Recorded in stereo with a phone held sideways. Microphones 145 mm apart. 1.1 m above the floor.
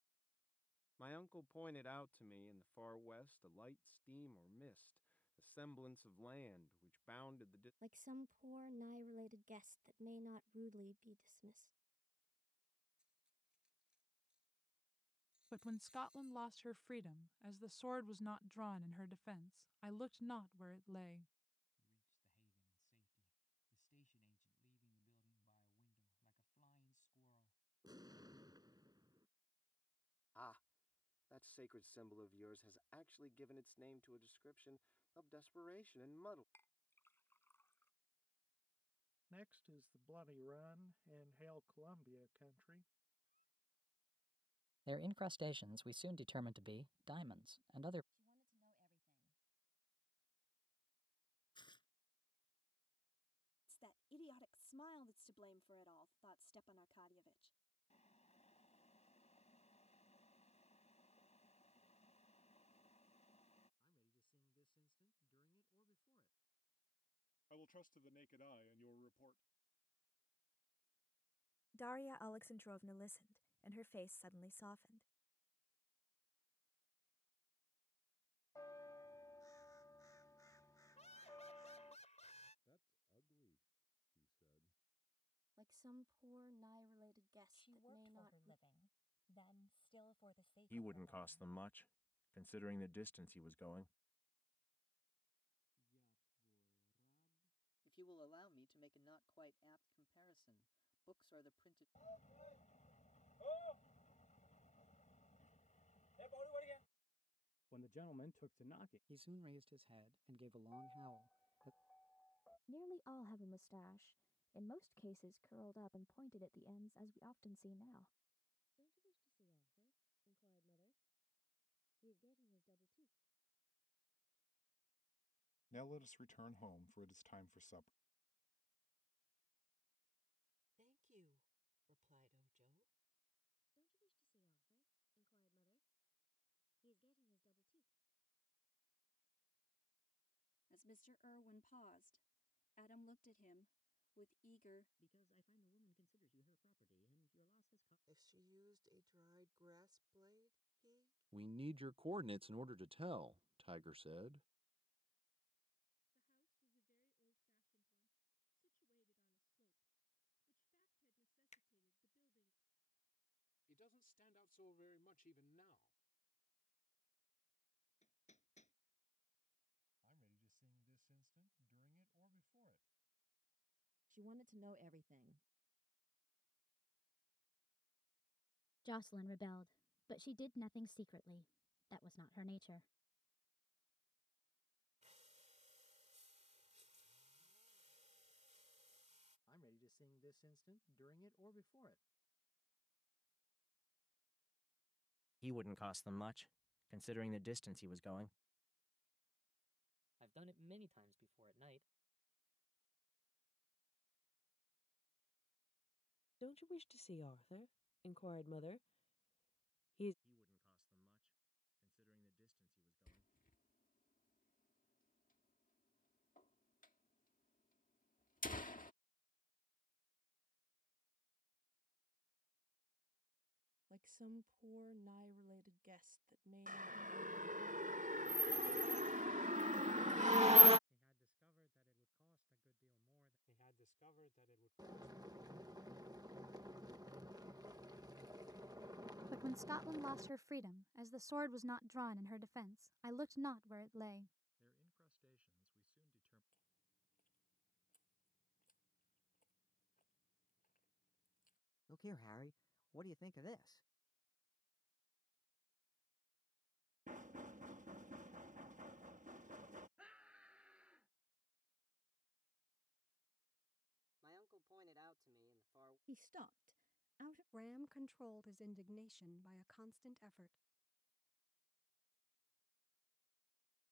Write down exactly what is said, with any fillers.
My uncle pointed out to me in the far west a light steam or mist, a semblance of land which bounded the distance. Like some poor, nigh-related guest that may not rudely be dismissed. But when Scotland lost her freedom, as the sword was not drawn in her defence, I looked not where it lay. We reached the haven in safety, the station agent leaving the building by a window like a flying squirrel. Ah, that sacred symbol of yours has actually given its name to a description of desperation and muddle. Next is the Bloody Run and Hail Columbia country. Their incrustations we soon determined to be diamonds and other. She wanted to know everything. It's that idiotic smile that's to blame for it all, thought Stepan Arkadyevich. I'm ready to sing this instant, during it, or before it. I will trust to the naked eye and your report. Darya Alexandrovna listened, and her face suddenly softened. That's ugly, she said. Like some poor, nigh-related guest she that worked may for not her living, then still for the sake. He wouldn't cost them much, considering the distance he was going. If you will allow me to make a not quite apt comparison, books are the printed. When the gentleman took to knocking, he soon raised his head and gave a long howl. But nearly all have a mustache, in most cases curled up and pointed at the ends, as we often see now. Don't you wish to see Arthur? Inquired Mother. He is getting his double teeth. Now let us return home, for it is time for supper. Thank you, replied Ojo. Don't you wish to see Arthur? Inquired Mother. He is getting his double teeth. As Mister Irwin paused, Adam looked at him with eager... Because I find the woman considers you her property, and your loss has come... If she used a dried grass blade, he... We need your coordinates in order to tell, Tiger said. The house was a very old-fashioned one, situated on a slope, which fact had necessitated the building. It doesn't stand out so very much even now. I'm ready to sing this instant, during it, or before it. She wanted to know everything. Jocelyn rebelled, but she did nothing secretly. That was not her nature. I'm ready to sing this instant, during it, or before it. He wouldn't cost them much, considering the distance he was going. I've done it many times before at night. Don't you wish to see Arthur? Inquired Mother. He is... He wouldn't cost them much, considering the distance he was going. Like some poor, nigh-related guest that may not... He had discovered that it would cost a good deal more than... He had discovered that it would cost... But when Scotland lost her freedom, as the sword was not drawn in her defence, I looked not where it lay. Their incrustations we soon determined... Look here, Harry. What do you think of this? My uncle pointed out to me in the far... He stopped. Out Ram controlled his indignation by a constant effort.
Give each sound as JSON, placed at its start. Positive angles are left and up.
{"t": 1.0, "sound": "a man speaking", "side_deg": 10}
{"t": 7.8, "sound": "a woman speaking", "side_deg": -70}
{"t": 13.0, "sound": "cutlery clinking", "side_deg": -5}
{"t": 15.5, "sound": "a woman speaking", "side_deg": 0}
{"t": 21.8, "sound": "a man speaking", "side_deg": 65}
{"t": 27.8, "sound": "an explosion", "side_deg": -30}
{"t": 30.4, "sound": "a man speaking", "side_deg": 10}
{"t": 36.5, "sound": "a clink", "side_deg": 15}
{"t": 39.3, "sound": "a man speaking", "side_deg": -10}
{"t": 43.2, "sound": "a squeak", "side_deg": 80}
{"t": 44.9, "sound": "a man speaking", "side_deg": -35}
{"t": 48.1, "sound": "a woman speaking", "side_deg": -85}
{"t": 51.5, "sound": "tearing paper", "side_deg": 35}
{"t": 53.7, "sound": "a woman speaking", "side_deg": 45}
{"t": 57.9, "sound": "boiling", "side_deg": 55}
{"t": 63.8, "sound": "a man speaking", "side_deg": 35}
{"t": 67.5, "sound": "a man speaking", "side_deg": 75}
{"t": 71.7, "sound": "a woman speaking", "side_deg": 15}
{"t": 78.5, "sound": "a bell", "side_deg": 25}
{"t": 81.0, "sound": "laughter", "side_deg": 55}
{"t": 82.7, "sound": "a man speaking", "side_deg": 30}
{"t": 85.6, "sound": "a woman speaking", "side_deg": -30}
{"t": 87.5, "sound": "a woman speaking", "side_deg": 40}
{"t": 90.7, "sound": "a man speaking", "side_deg": 15}
{"t": 95.8, "sound": "a man speaking", "side_deg": 80}
{"t": 97.8, "sound": "a man speaking", "side_deg": 40}
{"t": 102.0, "sound": "a shout", "side_deg": 60}
{"t": 107.7, "sound": "a man speaking", "side_deg": 65}
{"t": 109.1, "sound": "a man speaking", "side_deg": -40}
{"t": 110.7, "sound": "a piano", "side_deg": 5}
{"t": 112.7, "sound": "a woman speaking", "side_deg": 20}
{"t": 118.8, "sound": "a woman speaking", "side_deg": 35}
{"t": 125.7, "sound": "a man speaking", "side_deg": 65}
{"t": 130.8, "sound": "a woman speaking", "side_deg": -70}
{"t": 133.8, "sound": "a woman speaking", "side_deg": 40}
{"t": 140.7, "sound": "a woman speaking", "side_deg": 75}
{"t": 145.0, "sound": "a man speaking", "side_deg": 55}
{"t": 148.1, "sound": "a woman speaking", "side_deg": -30}
{"t": 151.3, "sound": "a man speaking", "side_deg": -40}
{"t": 156.2, "sound": "a woman speaking", "side_deg": 75}
{"t": 161.5, "sound": "a finger snap", "side_deg": 55}
{"t": 163.7, "sound": "a man speaking", "side_deg": 80}
{"t": 168.0, "sound": "hammering", "side_deg": 55}
{"t": 170.0, "sound": "a man speaking", "side_deg": -75}
{"t": 174.1, "sound": "a woman speaking", "side_deg": -70}
{"t": 178.8, "sound": "a woman speaking", "side_deg": 30}
{"t": 185.0, "sound": "breathing", "side_deg": -55}
{"t": 189.5, "sound": "a man speaking", "side_deg": 30}
{"t": 195.4, "sound": "a man speaking", "side_deg": 0}
{"t": 200.2, "sound": "a man speaking", "side_deg": -50}
{"t": 206.4, "sound": "a woman speaking", "side_deg": 50}
{"t": 210.2, "sound": "a man speaking", "side_deg": -5}
{"t": 213.1, "sound": "a door slam", "side_deg": 80}
{"t": 223.9, "sound": "a woman speaking", "side_deg": -80}
{"t": 226.7, "sound": "a siren", "side_deg": -85}
{"t": 230.9, "sound": "a man speaking", "side_deg": -10}
{"t": 233.5, "sound": "a man speaking", "side_deg": 65}
{"t": 234.8, "sound": "boiling", "side_deg": -25}
{"t": 239.3, "sound": "a woman speaking", "side_deg": -25}
{"t": 244.6, "sound": "a man speaking", "side_deg": -10}
{"t": 246.5, "sound": "chewing", "side_deg": 80}
{"t": 251.9, "sound": "a man speaking", "side_deg": 30}
{"t": 257.1, "sound": "knocking", "side_deg": -70}
{"t": 260.0, "sound": "a scream", "side_deg": -10}
{"t": 264.2, "sound": "a man speaking", "side_deg": -30}
{"t": 266.1, "sound": "a woman speaking", "side_deg": -75}
{"t": 267.5, "sound": "a woman speaking", "side_deg": 0}